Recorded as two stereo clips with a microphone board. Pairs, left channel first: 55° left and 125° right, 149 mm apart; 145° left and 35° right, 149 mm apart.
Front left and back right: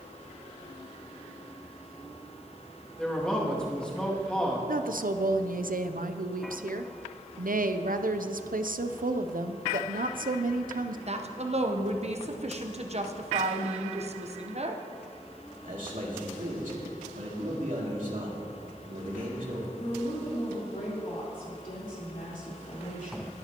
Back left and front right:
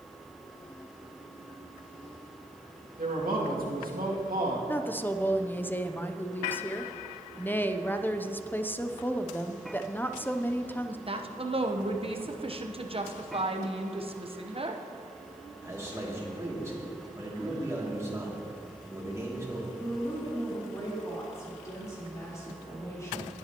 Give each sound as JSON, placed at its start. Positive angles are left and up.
{"t": 3.0, "sound": "a man speaking", "azimuth_deg": -30, "distance_m": 2.5}
{"t": 4.7, "sound": "a woman speaking", "azimuth_deg": -140, "distance_m": 0.6}
{"t": 11.1, "sound": "a woman speaking", "azimuth_deg": -85, "distance_m": 0.9}
{"t": 15.6, "sound": "a man speaking", "azimuth_deg": -105, "distance_m": 2.5}
{"t": 19.8, "sound": "a woman speaking", "azimuth_deg": 80, "distance_m": 3.5}